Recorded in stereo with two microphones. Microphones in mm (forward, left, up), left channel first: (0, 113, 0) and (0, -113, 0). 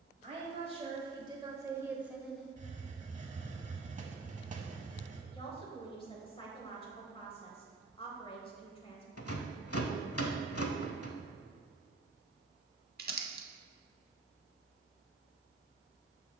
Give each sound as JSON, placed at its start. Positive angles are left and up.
{"t": 0.2, "sound": "a woman speaking", "side_deg": -25, "distance_m": 1.2}
{"t": 2.6, "sound": "a hiss", "side_deg": -30, "distance_m": 0.8}
{"t": 5.3, "sound": "a woman speaking", "side_deg": 25, "distance_m": 1.4}
{"t": 9.2, "sound": "a rattle", "side_deg": 80, "distance_m": 0.6}
{"t": 13.0, "sound": "crumpling", "side_deg": -45, "distance_m": 0.7}